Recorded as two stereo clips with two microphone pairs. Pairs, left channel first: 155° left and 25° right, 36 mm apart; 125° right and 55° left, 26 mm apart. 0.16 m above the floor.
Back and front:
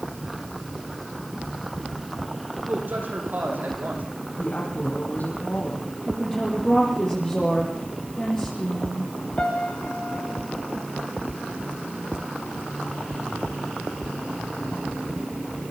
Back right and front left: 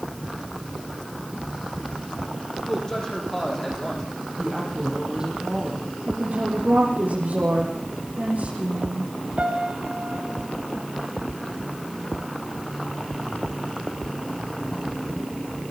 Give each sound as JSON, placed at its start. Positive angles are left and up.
{"t": 2.6, "sound": "a man speaking", "azimuth_deg": -50, "distance_m": 7.5}
{"t": 4.4, "sound": "a woman speaking", "azimuth_deg": 125, "distance_m": 6.0}
{"t": 6.1, "sound": "a woman speaking", "azimuth_deg": 90, "distance_m": 6.0}
{"t": 9.4, "sound": "a piano", "azimuth_deg": 105, "distance_m": 8.0}